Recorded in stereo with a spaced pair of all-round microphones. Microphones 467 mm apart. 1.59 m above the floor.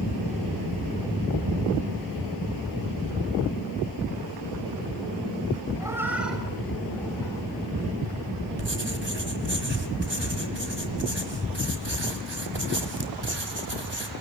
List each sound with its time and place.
5.8 s a cat meowing: 5° right (ahead or behind), 4 m; by 7.5 s 10° left (ahead or behind), 5 m
8.6 s writing: 65° right (ahead or behind), 3 m